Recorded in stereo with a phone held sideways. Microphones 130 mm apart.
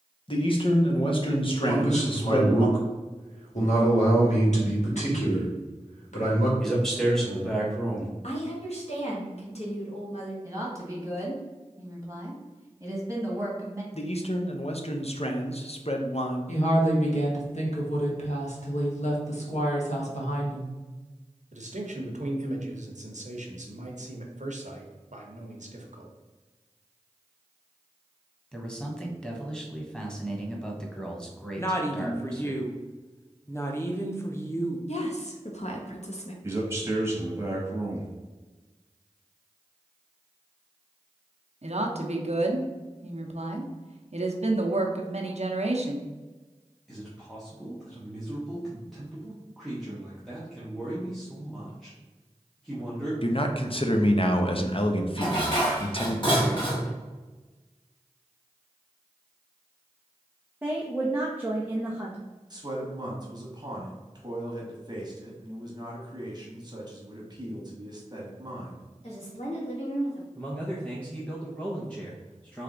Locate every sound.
0.3 s a man speaking: 45° left (ahead or behind), 1.0 m
1.7 s a man speaking: 70° left (ahead or behind), 1.9 m
6.6 s a man speaking: 5° left (ahead or behind), 1.4 m
8.2 s a woman speaking: 60° left (ahead or behind), 1.2 m
10.4 s a woman speaking: 25° right (ahead or behind), 1.3 m
13.9 s a man speaking: 55° left (ahead or behind), 0.6 m
16.5 s a woman speaking: 65° left (ahead or behind), 1.2 m
21.5 s a man speaking: 75° right (ahead or behind), 0.8 m
28.5 s a man speaking: 5° left (ahead or behind), 1.0 m
31.6 s a woman speaking: 20° left (ahead or behind), 0.7 m
34.9 s a woman speaking: 60° left (ahead or behind), 0.8 m
36.4 s a man speaking: 20° right (ahead or behind), 1.3 m
41.6 s a woman speaking: 60° right (ahead or behind), 0.7 m
46.9 s a man speaking: centre (ahead or behind), 1.1 m
53.2 s a man speaking: 45° left (ahead or behind), 0.5 m
55.2 s dishes clattering: 40° left (ahead or behind), 1.5 m
60.6 s a woman speaking: 15° right (ahead or behind), 0.6 m
62.5 s a man speaking: 35° right (ahead or behind), 1.3 m
69.0 s a woman speaking: 55° left (ahead or behind), 1.9 m
70.3 s a man speaking: 10° left (ahead or behind), 0.7 m